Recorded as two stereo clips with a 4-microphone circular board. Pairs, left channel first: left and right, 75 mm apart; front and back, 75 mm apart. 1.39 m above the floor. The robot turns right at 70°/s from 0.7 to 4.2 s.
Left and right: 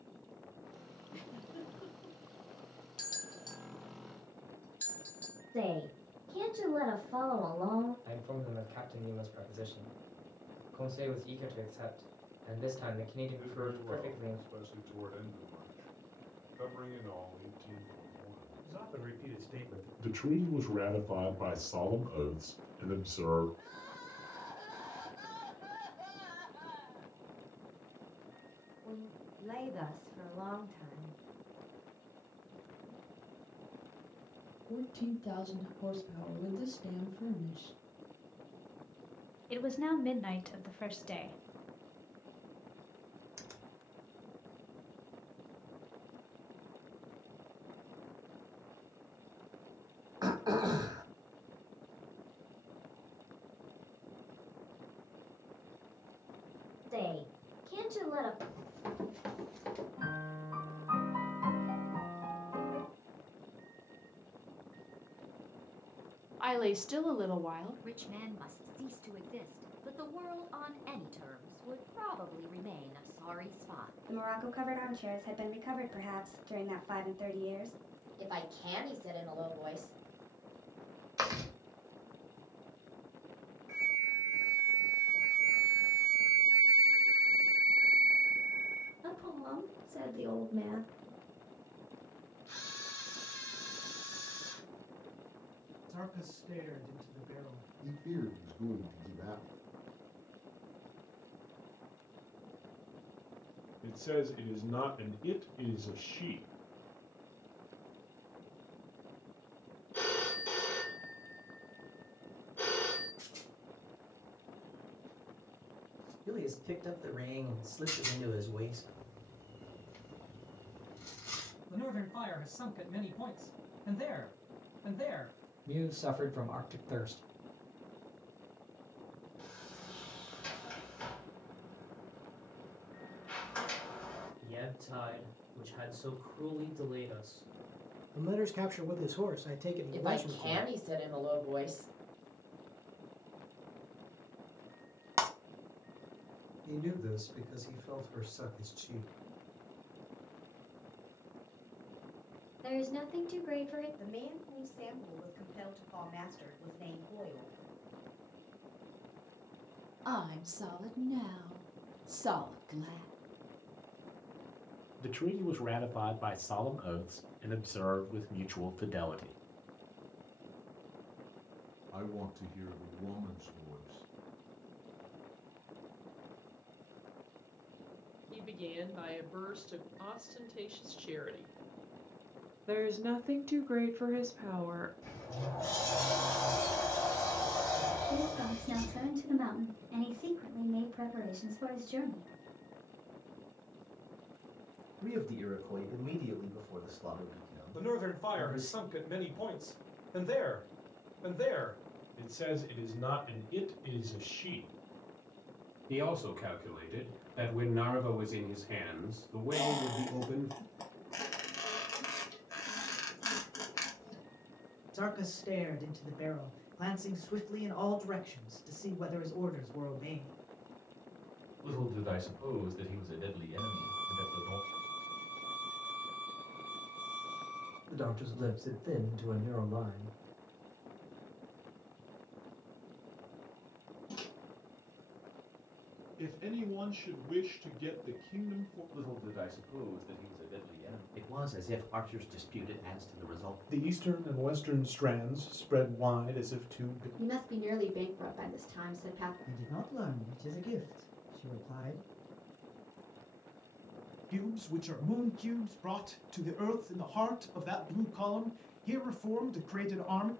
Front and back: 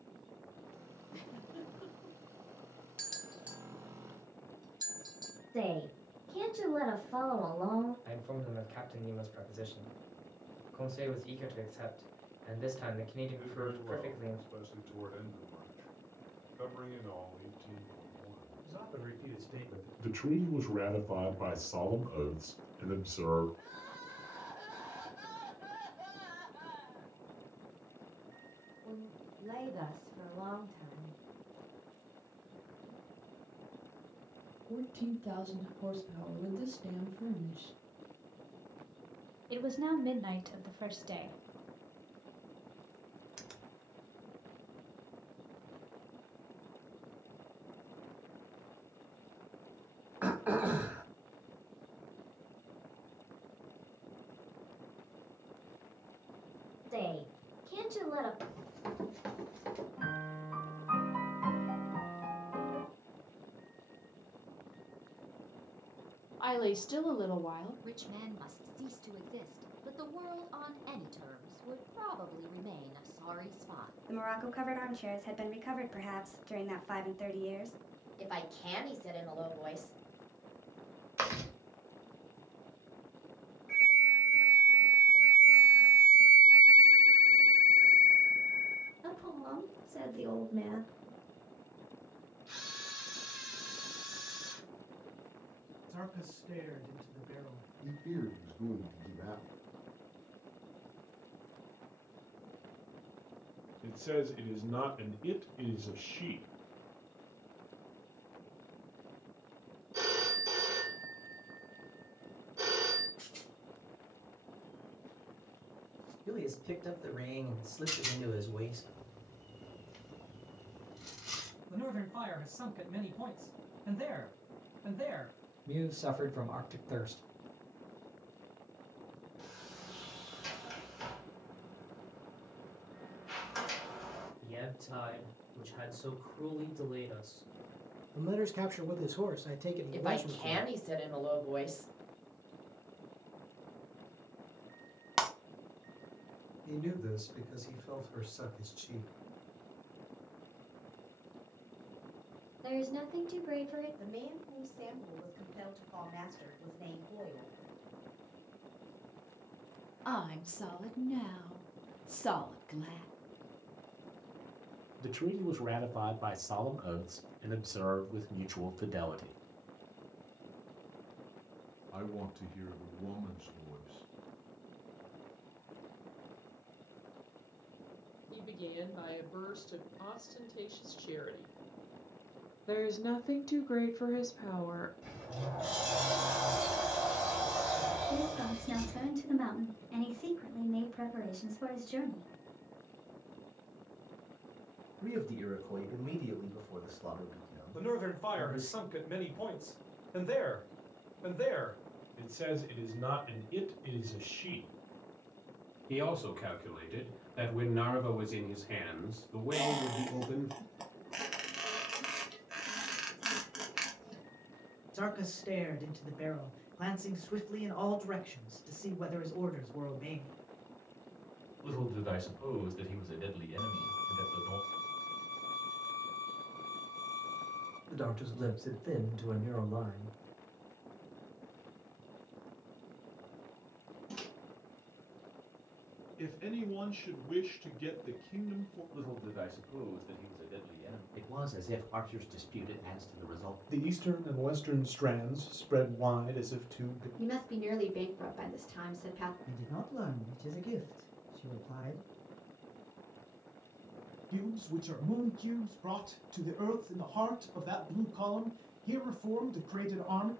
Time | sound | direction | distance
1.1 | a giggle | 30° left | 2 m
3.0 | a bell | 75° left | 0.8 m
5.5 | a woman speaking | 100° right | 0.8 m
8.1 | a man speaking | 100° right | 1.6 m
13.4 | a man speaking | 120° right | 1.9 m
18.6 | a man speaking | 145° right | 1.0 m
20.0 | a man speaking | 125° right | 1.4 m
23.6 | crying | 110° right | 1.9 m
28.8 | a woman speaking | 165° right | 0.9 m
34.7 | a woman speaking | 125° left | 1.3 m
39.5 | a woman speaking | 165° left | 0.5 m
43.4 | a finger snap | 105° right | 0.6 m
50.2 | throat clearing | 110° right | 0.6 m
56.9 | a woman speaking | 125° right | 1.5 m
58.4 | running footsteps | 80° right | 2.0 m
60.0 | a piano | 95° right | 2.5 m
66.4 | a woman speaking | 10° right | 0.5 m
67.8 | a woman speaking | 155° right | 0.6 m
74.1 | a woman speaking | 90° right | 0.9 m
78.2 | a woman speaking | 85° right | 1.2 m
81.2 | chewing | 125° right | 0.8 m
83.7 | a flute | 75° right | 1.5 m
89.0 | a woman speaking | 100° right | 1.5 m
92.5 | a camera shutter | 100° left | 1.5 m
95.9 | a man speaking | 115° right | 2.5 m
97.8 | a man speaking | 125° right | 0.8 m
103.8 | a man speaking | 120° left | 0.6 m
109.9 | a phone ringing | 145° left | 0.9 m
113.2 | a rattle | 75° right | 2.0 m
116.2 | a man speaking | 110° right | 2 m
117.9 | a rattle | 100° left | 1.4 m
121.7 | a man speaking | 125° left | 1.5 m
125.7 | a man speaking | 135° right | 1.0 m
129.4 | a sliding door | 100° left | 1.0 m
134.4 | a man speaking | 110° right | 1.5 m
138.2 | a man speaking | 135° right | 0.6 m
139.9 | a woman speaking | 80° right | 1.2 m
145.2 | breaking glass | 100° right | 0.6 m
146.7 | a man speaking | 105° right | 2 m
152.6 | a woman speaking | 165° left | 0.8 m
154.0 | a woman speaking | 140° left | 1.1 m
160.1 | a woman speaking | 70° right | 0.6 m
165.0 | a man speaking | 155° left | 0.6 m
171.9 | a man speaking | 100° right | 0.6 m
178.3 | a woman speaking | 15° right | 0.6 m
182.7 | a woman speaking | 35° right | 0.5 m
185.0 | a sliding door | 115° left | 1.5 m
188.1 | a woman speaking | 85° right | 1.7 m
195.0 | a man speaking | 130° right | 1.6 m
197.7 | a man speaking | 60° left | 1.1 m
202.2 | a man speaking | 125° left | 1.2 m
205.9 | a man speaking | 110° right | 1.6 m
209.5 | a squeak | 100° left | 0.7 m
214.9 | a man speaking | 75° left | 1.0 m
221.6 | a man speaking | 80° right | 2 m
223.6 | a violin | 25° right | 0.5 m
227.9 | a man speaking | 100° right | 1.5 m
234.1 | a microwave | 80° left | 0.7 m
236.2 | a man speaking | 70° right | 1.7 m
238.9 | a man speaking | 125° right | 1.8 m
241.2 | a man speaking | 145° right | 0.7 m
243.7 | a man speaking | 135° right | 1.3 m
247.2 | a woman speaking | 85° right | 1.6 m
249.5 | a woman speaking | 50° left | 1.1 m
254.3 | a man speaking | 175° right | 1.0 m